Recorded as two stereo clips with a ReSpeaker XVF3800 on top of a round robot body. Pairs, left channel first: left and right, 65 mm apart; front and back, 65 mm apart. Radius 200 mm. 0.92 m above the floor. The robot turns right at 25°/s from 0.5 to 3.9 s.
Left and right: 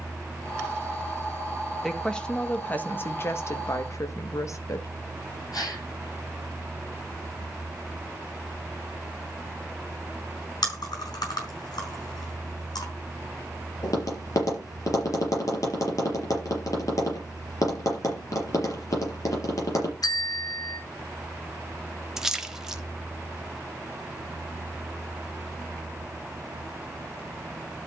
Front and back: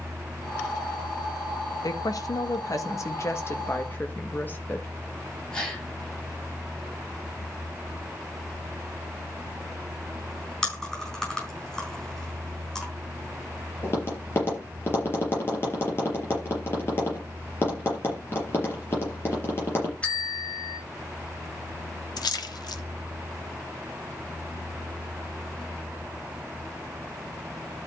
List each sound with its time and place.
1.8 s a woman speaking: 5° left, 2.5 m; by 4.9 s 60° left, 2.5 m
5.5 s a gasp: 80° left, 6.5 m
10.6 s chewing: 80° left, 5 m
13.8 s tapping: 55° left, 4.5 m
20.0 s a bell: 75° left, 1.1 m
22.2 s a splash: 5° right, 1.1 m